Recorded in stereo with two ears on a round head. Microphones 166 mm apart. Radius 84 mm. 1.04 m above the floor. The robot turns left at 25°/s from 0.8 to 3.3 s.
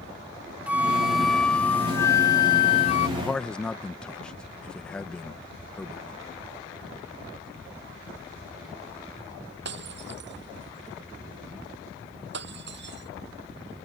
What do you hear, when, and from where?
0.7 s a flute: 170° right; by 3.1 s 135° left
3.2 s a man speaking: 5° left (ahead or behind)
9.7 s breaking glass: 65° right (ahead or behind)